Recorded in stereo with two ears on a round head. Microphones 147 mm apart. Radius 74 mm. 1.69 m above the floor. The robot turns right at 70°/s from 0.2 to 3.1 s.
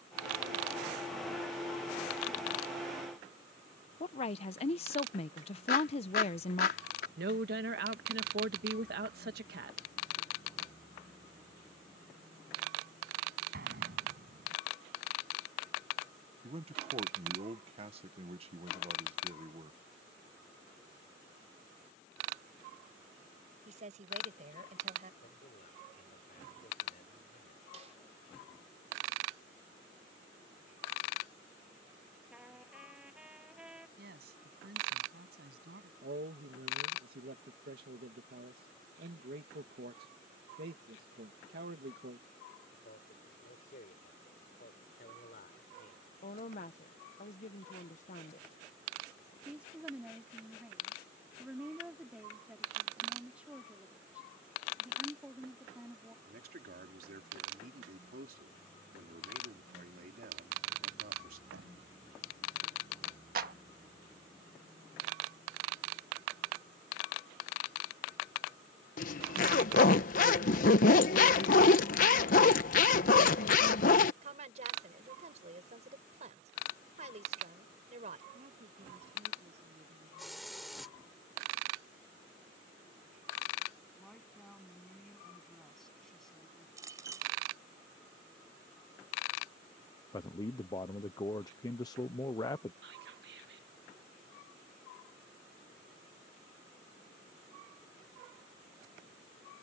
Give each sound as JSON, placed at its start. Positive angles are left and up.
{"t": 4.0, "sound": "a woman speaking", "side_deg": 35}
{"t": 5.7, "sound": "a clap", "side_deg": 65}
{"t": 7.2, "sound": "a woman speaking", "side_deg": -65}
{"t": 13.5, "sound": "an explosion", "side_deg": -65}
{"t": 16.4, "sound": "a man speaking", "side_deg": -35}
{"t": 23.6, "sound": "a woman speaking", "side_deg": -45}
{"t": 25.2, "sound": "a man speaking", "side_deg": 50}
{"t": 27.7, "sound": "a snare drum", "side_deg": -40}
{"t": 32.3, "sound": "a trumpet", "side_deg": -5}
{"t": 34.0, "sound": "a woman speaking", "side_deg": -65}
{"t": 36.0, "sound": "a man speaking", "side_deg": -65}
{"t": 42.7, "sound": "a man speaking", "side_deg": 55}
{"t": 46.2, "sound": "a woman speaking", "side_deg": 45}
{"t": 49.5, "sound": "a woman speaking", "side_deg": -10}
{"t": 56.2, "sound": "a man speaking", "side_deg": -60}
{"t": 61.5, "sound": "knocking", "side_deg": -85}
{"t": 63.4, "sound": "a clap", "side_deg": -60}
{"t": 69.0, "sound": "a zipper", "side_deg": 50}
{"t": 74.2, "sound": "a woman speaking", "side_deg": -40}
{"t": 78.3, "sound": "a woman speaking", "side_deg": -40}
{"t": 80.2, "sound": "a hiss", "side_deg": 0}
{"t": 83.9, "sound": "a woman speaking", "side_deg": 5}
{"t": 86.8, "sound": "a clink", "side_deg": -20}
{"t": 90.1, "sound": "a man speaking", "side_deg": 25}
{"t": 92.8, "sound": "whispering", "side_deg": -70}